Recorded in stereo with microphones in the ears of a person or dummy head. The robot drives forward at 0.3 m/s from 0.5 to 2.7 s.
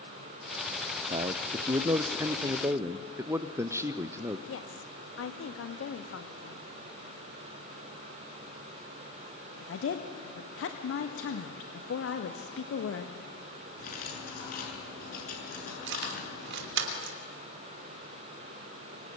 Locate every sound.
1.1 s a man speaking: 25° right (ahead or behind), 0.6 m; by 4.4 s 15° right (ahead or behind), 1.1 m
4.5 s a woman speaking: 80° left, 2 m
9.6 s a woman speaking: 75° left (ahead or behind), 1.8 m
13.8 s cutlery clinking: 55° left (ahead or behind), 8.5 m
15.9 s keys jangling: 75° right (ahead or behind), 3 m